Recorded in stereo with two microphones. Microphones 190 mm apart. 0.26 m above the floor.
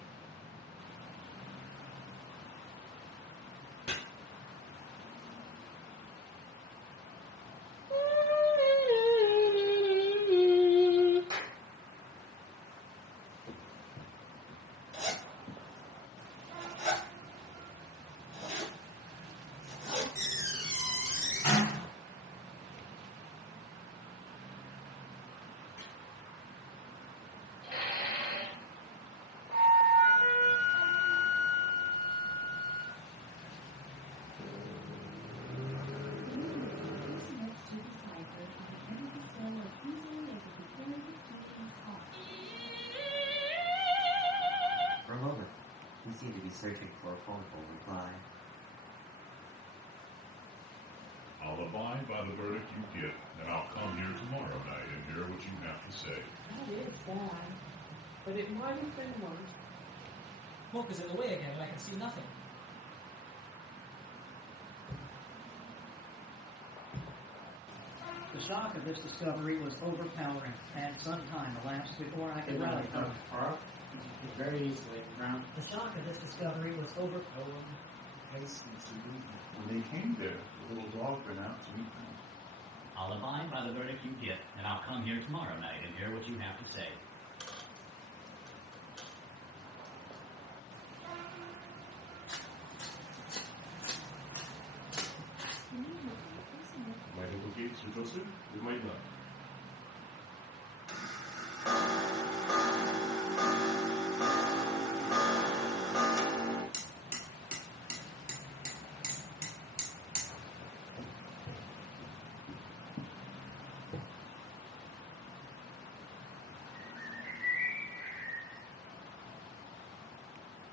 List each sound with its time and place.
3.9 s chopping: 30° left (ahead or behind), 0.8 m
7.9 s singing: 50° left (ahead or behind), 0.6 m
11.3 s a clap: 20° right (ahead or behind), 1.2 m
13.5 s footsteps: 45° left (ahead or behind), 0.6 m; by 15.6 s 60° left (ahead or behind), 1.5 m
14.9 s a zipper: 45° left (ahead or behind), 1.8 m
20.1 s a door slam: 40° left (ahead or behind), 1.8 m
25.8 s chopping: 60° left (ahead or behind), 1.1 m
27.6 s dishes clattering: 45° left (ahead or behind), 1.9 m
29.5 s a flute: 65° right (ahead or behind), 1.0 m
34.4 s a microwave: 20° right (ahead or behind), 0.7 m
36.2 s a woman speaking: 20° left (ahead or behind), 1.5 m
42.1 s singing: centre (ahead or behind), 0.6 m
45.1 s a man speaking: 20° left (ahead or behind), 1.4 m
51.4 s a man speaking: 45° left (ahead or behind), 2 m
56.5 s a woman speaking: 25° right (ahead or behind), 1.3 m
60.7 s a man speaking: centre (ahead or behind), 1.2 m
64.9 s a thud: 10° left (ahead or behind), 1.3 m
68.3 s a man speaking: 5° right (ahead or behind), 0.9 m
72.5 s a man speaking: 15° right (ahead or behind), 1.6 m
75.5 s a man speaking: 15° left (ahead or behind), 2.0 m
77.3 s a man speaking: 15° left (ahead or behind), 1.3 m
79.5 s a man speaking: 20° right (ahead or behind), 1.0 m
83.0 s a man speaking: 10° right (ahead or behind), 2 m
87.1 s a dropped coin: 5° left (ahead or behind), 0.5 m
92.3 s footsteps: 80° left, 1.2 m; by 95.6 s 25° right (ahead or behind), 1.4 m
95.7 s a woman speaking: 35° right (ahead or behind), 1.3 m
97.1 s a man speaking: 35° left (ahead or behind), 2 m
100.9 s a chime: 5° right (ahead or behind), 1.2 m
106.7 s hammering: 45° right (ahead or behind), 0.9 m
111.0 s footsteps: 50° left (ahead or behind), 0.9 m; by 114.0 s 40° left (ahead or behind), 1.4 m
116.8 s a bird: 10° left (ahead or behind), 0.8 m